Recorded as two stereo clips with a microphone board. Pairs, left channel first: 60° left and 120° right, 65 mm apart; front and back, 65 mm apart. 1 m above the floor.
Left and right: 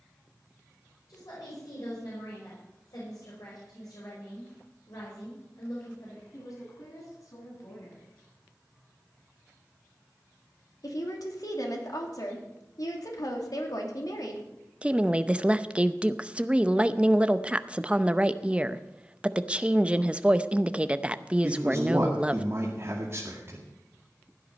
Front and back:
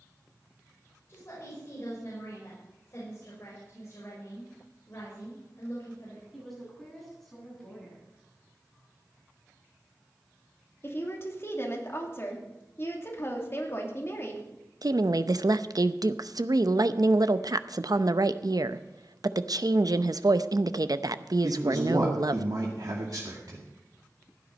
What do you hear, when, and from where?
1.1 s a woman speaking: 50° left, 5.5 m
6.3 s a woman speaking: 85° left, 8 m
10.8 s a woman speaking: 50° left, 2.5 m
14.8 s a woman speaking: 165° left, 0.6 m
21.4 s a man speaking: 165° right, 2 m